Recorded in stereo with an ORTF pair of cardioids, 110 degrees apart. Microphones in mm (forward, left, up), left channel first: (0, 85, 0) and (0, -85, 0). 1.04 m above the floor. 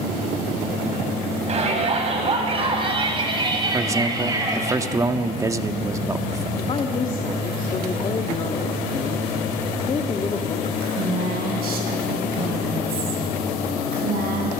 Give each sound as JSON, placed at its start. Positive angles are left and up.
{"t": 1.5, "sound": "a shout", "azimuth_deg": -40, "distance_m": 8.5}
{"t": 3.7, "sound": "a man speaking", "azimuth_deg": -20, "distance_m": 1.6}
{"t": 6.6, "sound": "a woman speaking", "azimuth_deg": 30, "distance_m": 1.9}
{"t": 10.8, "sound": "a woman speaking", "azimuth_deg": -60, "distance_m": 9.0}